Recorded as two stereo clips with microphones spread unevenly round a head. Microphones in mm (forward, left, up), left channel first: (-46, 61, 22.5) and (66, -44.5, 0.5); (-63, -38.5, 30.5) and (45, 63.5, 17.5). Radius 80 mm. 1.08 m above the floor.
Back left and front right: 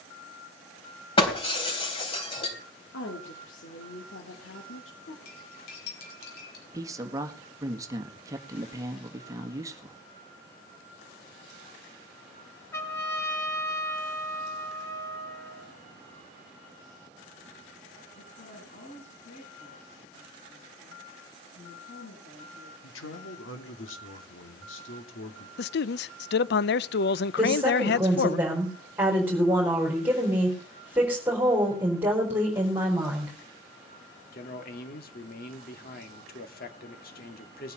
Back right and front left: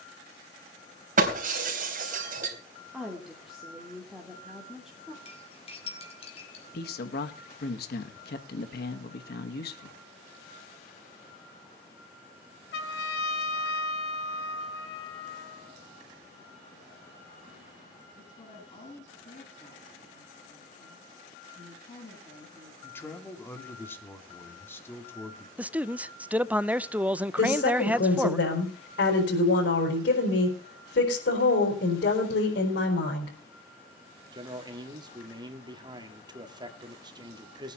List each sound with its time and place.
1.2 s breaking glass: 80° left, 3.5 m
2.9 s a woman speaking: 130° left, 2.5 m
5.2 s cutlery clinking: 170° left, 5 m
6.7 s a man speaking: 110° right, 1.6 m
12.7 s a trumpet: 150° right, 4 m
18.2 s a woman speaking: 170° left, 9.5 m
22.8 s a man speaking: 150° left, 2.5 m
25.6 s a man speaking: 120° left, 0.5 m
27.4 s a woman speaking: 120° right, 4.5 m
34.3 s a man speaking: 105° left, 2 m